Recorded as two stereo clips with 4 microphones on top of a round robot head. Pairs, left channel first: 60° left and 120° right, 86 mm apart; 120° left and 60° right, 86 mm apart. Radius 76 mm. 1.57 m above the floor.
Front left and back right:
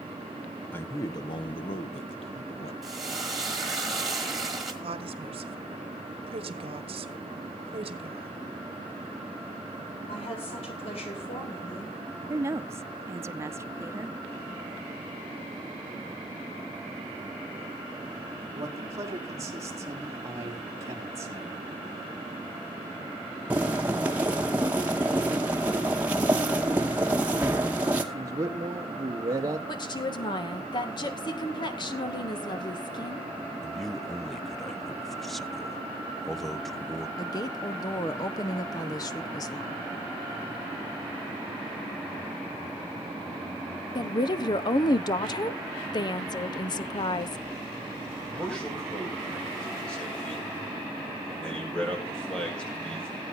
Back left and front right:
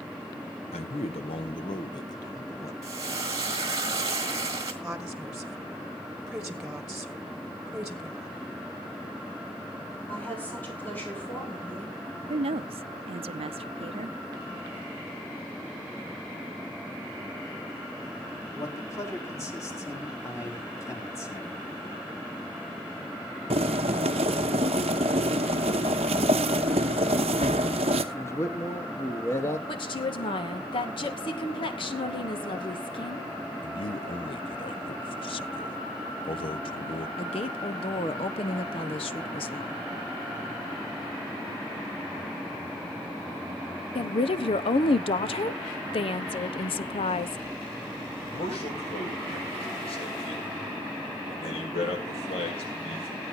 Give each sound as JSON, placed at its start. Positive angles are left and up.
{"t": 0.7, "sound": "a man speaking", "azimuth_deg": 130, "distance_m": 0.7}
{"t": 2.8, "sound": "frying", "azimuth_deg": -40, "distance_m": 1.4}
{"t": 4.8, "sound": "a woman speaking", "azimuth_deg": -140, "distance_m": 1.5}
{"t": 10.1, "sound": "a woman speaking", "azimuth_deg": 50, "distance_m": 8.0}
{"t": 12.3, "sound": "a woman speaking", "azimuth_deg": -60, "distance_m": 0.6}
{"t": 18.6, "sound": "a man speaking", "azimuth_deg": 180, "distance_m": 3.5}
{"t": 23.5, "sound": "boiling", "azimuth_deg": -50, "distance_m": 0.9}
{"t": 28.1, "sound": "a man speaking", "azimuth_deg": -175, "distance_m": 1.5}
{"t": 29.7, "sound": "a woman speaking", "azimuth_deg": 95, "distance_m": 2.0}
{"t": 33.6, "sound": "a man speaking", "azimuth_deg": 145, "distance_m": 0.8}
{"t": 37.2, "sound": "a woman speaking", "azimuth_deg": 105, "distance_m": 0.5}
{"t": 44.0, "sound": "a woman speaking", "azimuth_deg": 100, "distance_m": 0.8}
{"t": 48.3, "sound": "a man speaking", "azimuth_deg": 140, "distance_m": 6.0}